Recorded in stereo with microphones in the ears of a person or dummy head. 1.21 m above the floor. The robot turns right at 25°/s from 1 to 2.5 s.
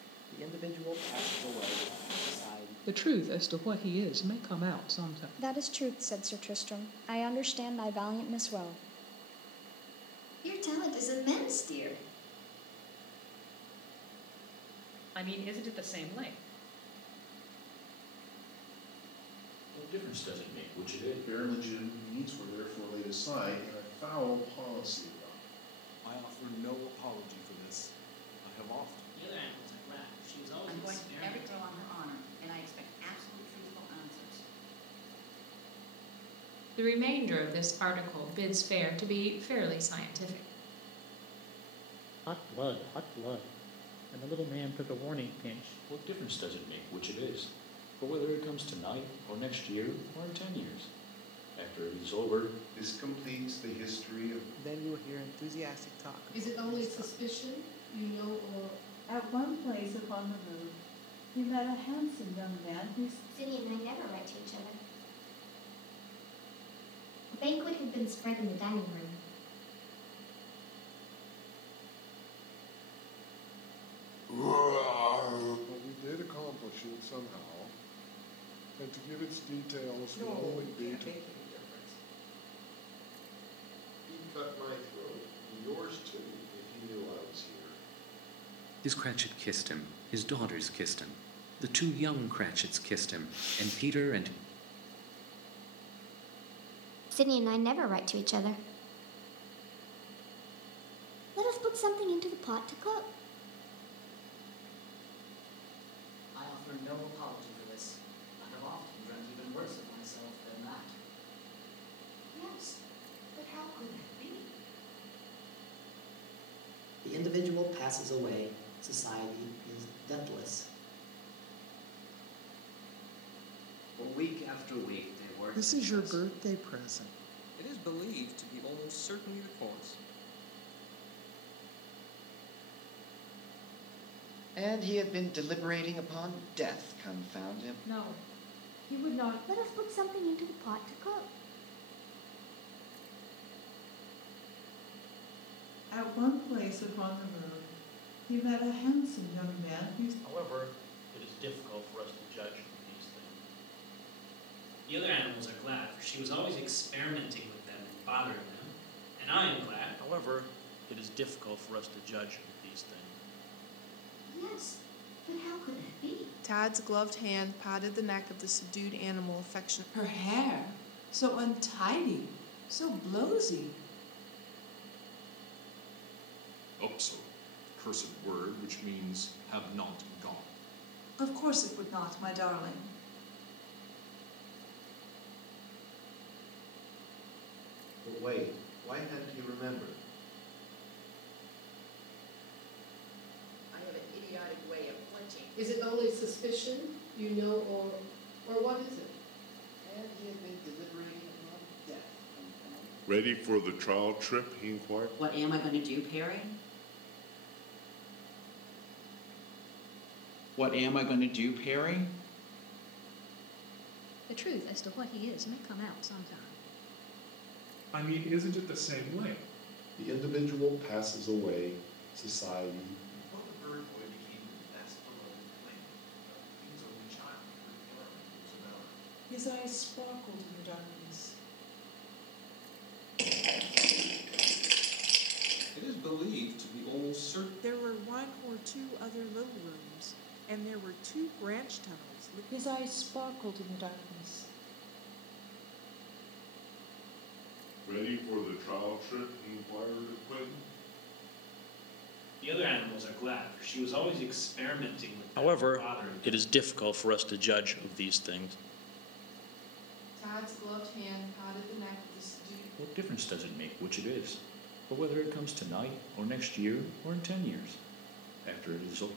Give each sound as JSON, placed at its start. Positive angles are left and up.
{"t": 0.3, "sound": "a man speaking", "azimuth_deg": -15, "distance_m": 1.1}
{"t": 2.9, "sound": "a woman speaking", "side_deg": -20, "distance_m": 0.7}
{"t": 5.4, "sound": "a woman speaking", "side_deg": -5, "distance_m": 0.6}
{"t": 10.4, "sound": "a woman speaking", "side_deg": 75, "distance_m": 2.5}
{"t": 15.2, "sound": "a man speaking", "side_deg": -5, "distance_m": 2.0}
{"t": 19.7, "sound": "a man speaking", "side_deg": 80, "distance_m": 3.5}
{"t": 21.3, "sound": "a man speaking", "side_deg": 25, "distance_m": 2.0}
{"t": 26.0, "sound": "a man speaking", "side_deg": 45, "distance_m": 1.2}
{"t": 29.2, "sound": "a man speaking", "side_deg": 80, "distance_m": 2.0}
{"t": 30.7, "sound": "a woman speaking", "side_deg": -55, "distance_m": 1.9}
{"t": 36.8, "sound": "a woman speaking", "side_deg": -65, "distance_m": 1.7}
{"t": 42.3, "sound": "a man speaking", "side_deg": 10, "distance_m": 0.7}
{"t": 45.9, "sound": "a man speaking", "side_deg": 25, "distance_m": 1.7}
{"t": 52.8, "sound": "a man speaking", "side_deg": -5, "distance_m": 6.0}
{"t": 54.6, "sound": "a man speaking", "side_deg": -15, "distance_m": 0.8}
{"t": 56.3, "sound": "a woman speaking", "side_deg": 35, "distance_m": 7.5}
{"t": 59.1, "sound": "a woman speaking", "side_deg": 25, "distance_m": 1.9}
{"t": 63.3, "sound": "a woman speaking", "side_deg": 50, "distance_m": 6.5}
{"t": 67.3, "sound": "a woman speaking", "side_deg": 35, "distance_m": 7.5}
{"t": 74.3, "sound": "laughter", "side_deg": 30, "distance_m": 0.8}
{"t": 75.7, "sound": "a man speaking", "side_deg": 20, "distance_m": 1.2}
{"t": 80.2, "sound": "a woman speaking", "side_deg": 15, "distance_m": 4.5}
{"t": 84.1, "sound": "a man speaking", "side_deg": -30, "distance_m": 4.0}
{"t": 88.8, "sound": "a man speaking", "side_deg": -45, "distance_m": 0.6}
{"t": 93.3, "sound": "tearing paper", "side_deg": 30, "distance_m": 5.0}
{"t": 97.1, "sound": "a woman speaking", "side_deg": -80, "distance_m": 0.6}
{"t": 101.4, "sound": "a woman speaking", "side_deg": -20, "distance_m": 0.5}
{"t": 106.3, "sound": "a man speaking", "side_deg": 80, "distance_m": 5.5}
{"t": 112.3, "sound": "a woman speaking", "side_deg": 0, "distance_m": 5.5}
{"t": 117.0, "sound": "a man speaking", "side_deg": -70, "distance_m": 3.0}
{"t": 124.0, "sound": "a man speaking", "side_deg": 55, "distance_m": 2.5}
{"t": 125.5, "sound": "a woman speaking", "side_deg": -75, "distance_m": 0.6}
{"t": 127.6, "sound": "a man speaking", "side_deg": 65, "distance_m": 1.0}
{"t": 134.6, "sound": "a man speaking", "side_deg": 0, "distance_m": 1.5}
{"t": 137.8, "sound": "a woman speaking", "side_deg": 75, "distance_m": 1.3}
{"t": 139.5, "sound": "a woman speaking", "side_deg": -55, "distance_m": 0.6}
{"t": 145.9, "sound": "a woman speaking", "side_deg": 80, "distance_m": 2.0}
{"t": 150.2, "sound": "a man speaking", "side_deg": -15, "distance_m": 2.0}
{"t": 154.9, "sound": "a man speaking", "side_deg": -60, "distance_m": 4.5}
{"t": 160.0, "sound": "a man speaking", "side_deg": -70, "distance_m": 0.9}
{"t": 164.3, "sound": "a woman speaking", "side_deg": 75, "distance_m": 2.5}
{"t": 166.4, "sound": "a woman speaking", "side_deg": 55, "distance_m": 0.5}
{"t": 169.9, "sound": "a woman speaking", "side_deg": 85, "distance_m": 1.7}
{"t": 176.8, "sound": "a man speaking", "side_deg": -75, "distance_m": 1.7}
{"t": 181.2, "sound": "a woman speaking", "side_deg": 85, "distance_m": 2.5}
{"t": 188.0, "sound": "a man speaking", "side_deg": -20, "distance_m": 4.0}
{"t": 193.7, "sound": "a woman speaking", "side_deg": -70, "distance_m": 1.9}
{"t": 195.6, "sound": "a woman speaking", "side_deg": -45, "distance_m": 3.5}
{"t": 199.8, "sound": "a man speaking", "side_deg": -10, "distance_m": 2.5}
{"t": 203.1, "sound": "a man speaking", "side_deg": -40, "distance_m": 0.6}
{"t": 205.2, "sound": "a woman speaking", "side_deg": 75, "distance_m": 3.0}
{"t": 210.6, "sound": "a woman speaking", "side_deg": 40, "distance_m": 1.0}
{"t": 214.3, "sound": "a woman speaking", "side_deg": 75, "distance_m": 1.1}
{"t": 217.9, "sound": "a man speaking", "side_deg": -60, "distance_m": 1.3}
{"t": 220.0, "sound": "a man speaking", "side_deg": 5, "distance_m": 4.0}
{"t": 223.3, "sound": "a man speaking", "side_deg": 50, "distance_m": 6.0}
{"t": 229.3, "sound": "a woman speaking", "side_deg": 45, "distance_m": 2.5}
{"t": 233.2, "sound": "crushing", "side_deg": -35, "distance_m": 2.0}
{"t": 235.7, "sound": "a man speaking", "side_deg": 60, "distance_m": 7.0}
{"t": 237.6, "sound": "a woman speaking", "side_deg": -50, "distance_m": 0.6}
{"t": 242.5, "sound": "a woman speaking", "side_deg": -20, "distance_m": 1.0}
{"t": 247.9, "sound": "a man speaking", "side_deg": 65, "distance_m": 3.0}
{"t": 252.4, "sound": "a man speaking", "side_deg": 10, "distance_m": 6.5}
{"t": 255.4, "sound": "a man speaking", "side_deg": 45, "distance_m": 0.5}
{"t": 260.2, "sound": "a woman speaking", "side_deg": 25, "distance_m": 3.0}
{"t": 262.8, "sound": "a man speaking", "side_deg": -50, "distance_m": 1.0}